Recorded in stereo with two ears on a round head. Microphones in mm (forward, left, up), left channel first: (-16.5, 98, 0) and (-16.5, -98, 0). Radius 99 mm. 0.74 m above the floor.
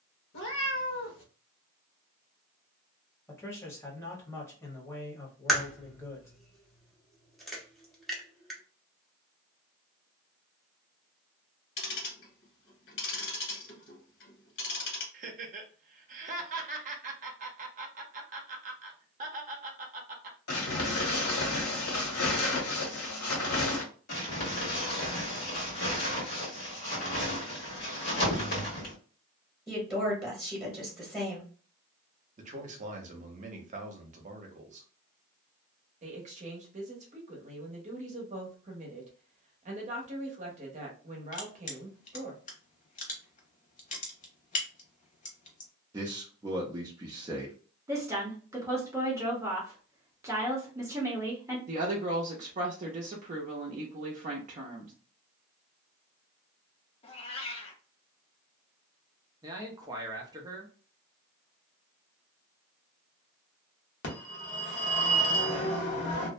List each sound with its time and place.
0.3 s a cat meowing: 65° left (ahead or behind), 0.9 m
3.3 s a man speaking: 10° left (ahead or behind), 1.0 m
5.5 s a crack: centre (ahead or behind), 0.7 m
11.8 s ticking: 70° left (ahead or behind), 1.5 m
15.1 s laughter: 40° right (ahead or behind), 0.7 m
20.5 s crumpling: 80° left, 1.3 m
24.1 s crumpling: 45° left (ahead or behind), 1.5 m
29.7 s a woman speaking: 10° right (ahead or behind), 1.1 m
32.4 s a man speaking: 40° right (ahead or behind), 0.8 m
36.0 s a woman speaking: 35° right (ahead or behind), 1.0 m
41.3 s crushing: 40° left (ahead or behind), 0.7 m
45.9 s a man speaking: 15° right (ahead or behind), 0.5 m
47.9 s a woman speaking: 15° right (ahead or behind), 0.8 m
51.7 s a woman speaking: 40° right (ahead or behind), 0.6 m
57.0 s a cat meowing: 30° left (ahead or behind), 0.6 m
59.4 s a man speaking: 20° right (ahead or behind), 0.7 m
64.0 s a phone ringing: 75° left (ahead or behind), 1.2 m